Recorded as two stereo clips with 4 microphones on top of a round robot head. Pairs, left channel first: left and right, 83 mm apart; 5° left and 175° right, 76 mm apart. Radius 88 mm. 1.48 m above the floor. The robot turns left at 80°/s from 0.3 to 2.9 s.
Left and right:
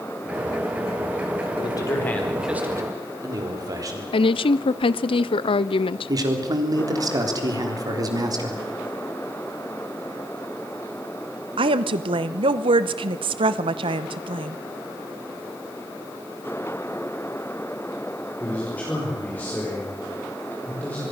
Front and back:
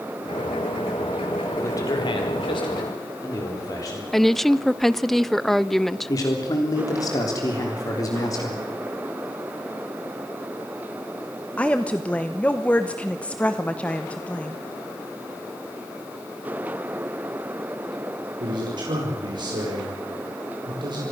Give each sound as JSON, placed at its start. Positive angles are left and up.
{"t": 1.6, "sound": "a man speaking", "azimuth_deg": 60, "distance_m": 4.5}
{"t": 4.1, "sound": "a woman speaking", "azimuth_deg": 90, "distance_m": 0.7}
{"t": 6.1, "sound": "a man speaking", "azimuth_deg": -45, "distance_m": 3.5}
{"t": 11.6, "sound": "a woman speaking", "azimuth_deg": -75, "distance_m": 0.9}
{"t": 18.4, "sound": "a man speaking", "azimuth_deg": 165, "distance_m": 4.5}